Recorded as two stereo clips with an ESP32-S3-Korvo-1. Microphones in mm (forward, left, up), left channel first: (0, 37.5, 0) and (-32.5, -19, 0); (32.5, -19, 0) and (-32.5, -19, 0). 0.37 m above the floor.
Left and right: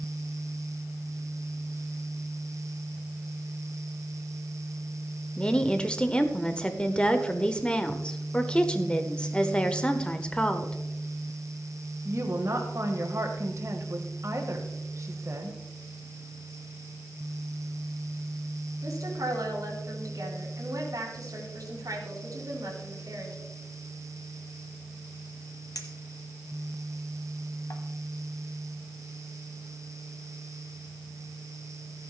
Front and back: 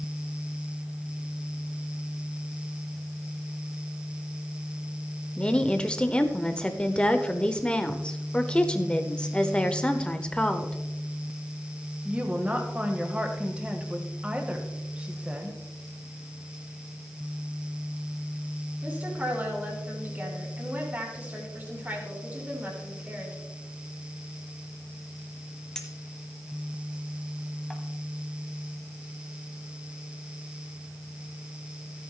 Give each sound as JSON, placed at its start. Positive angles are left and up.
{"t": 5.4, "sound": "a woman speaking", "azimuth_deg": 30, "distance_m": 0.9}
{"t": 12.1, "sound": "a woman speaking", "azimuth_deg": -115, "distance_m": 1.8}
{"t": 18.8, "sound": "a woman speaking", "azimuth_deg": -125, "distance_m": 4.0}
{"t": 25.8, "sound": "a clink", "azimuth_deg": 80, "distance_m": 1.2}